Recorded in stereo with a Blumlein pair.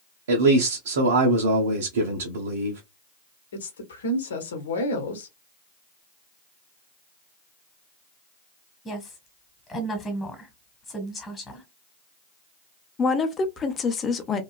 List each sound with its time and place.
0.3 s a man speaking: 60° right, 0.7 m
3.5 s a woman speaking: 65° left, 1.0 m
8.8 s a woman speaking: 15° left, 1.4 m
13.0 s a woman speaking: 20° left, 0.7 m